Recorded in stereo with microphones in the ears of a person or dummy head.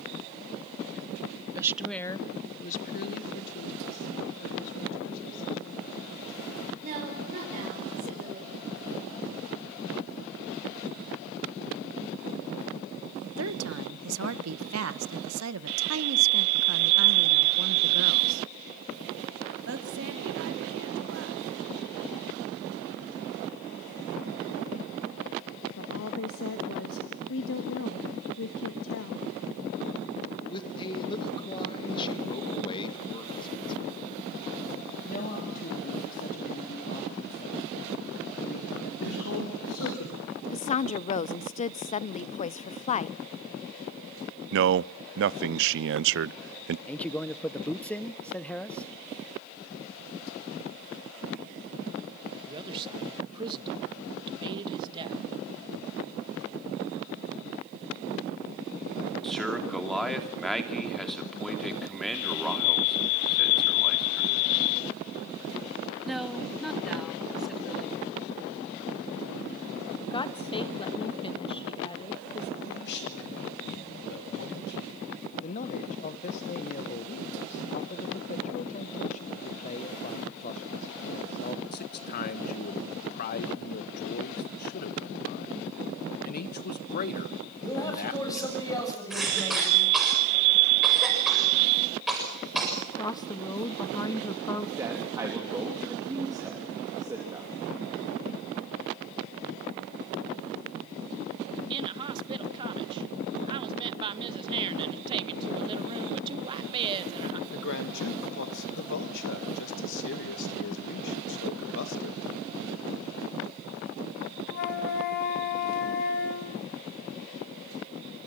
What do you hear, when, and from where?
1.6 s a woman speaking: 20° right (ahead or behind), 0.9 m; by 6.7 s 75° left (ahead or behind), 5 m
6.8 s a woman speaking: 45° right (ahead or behind), 5.5 m
13.2 s a woman speaking: 85° right, 1.5 m
19.6 s a woman speaking: 70° right (ahead or behind), 3.5 m
25.8 s a woman speaking: 70° left (ahead or behind), 1.7 m
30.5 s a man speaking: 30° left (ahead or behind), 2 m
35.0 s a woman speaking: 45° left (ahead or behind), 3.5 m
39.0 s a man speaking: 85° left, 5.5 m
40.5 s a woman speaking: 35° left (ahead or behind), 0.6 m
44.5 s a man speaking: 65° right (ahead or behind), 0.5 m
46.9 s a man speaking: 5° left (ahead or behind), 0.7 m
52.5 s a man speaking: 25° right (ahead or behind), 1.8 m
59.2 s a man speaking: 5° left (ahead or behind), 3 m
66.0 s a woman speaking: centre (ahead or behind), 2 m
70.0 s a woman speaking: 30° left (ahead or behind), 1.5 m
72.6 s a man speaking: 60° left (ahead or behind), 8.5 m
75.4 s a man speaking: 40° left (ahead or behind), 1.1 m
81.7 s a man speaking: 50° left (ahead or behind), 1.2 m
87.6 s a man speaking: 20° left (ahead or behind), 7.5 m
89.1 s a cough: centre (ahead or behind), 7 m
92.8 s a woman speaking: 20° left (ahead or behind), 0.9 m
94.8 s a man speaking: 15° right (ahead or behind), 3 m
101.7 s a woman speaking: 25° right (ahead or behind), 1.0 m
107.5 s a man speaking: 65° left (ahead or behind), 2 m
114.5 s a flute: 65° left (ahead or behind), 2.5 m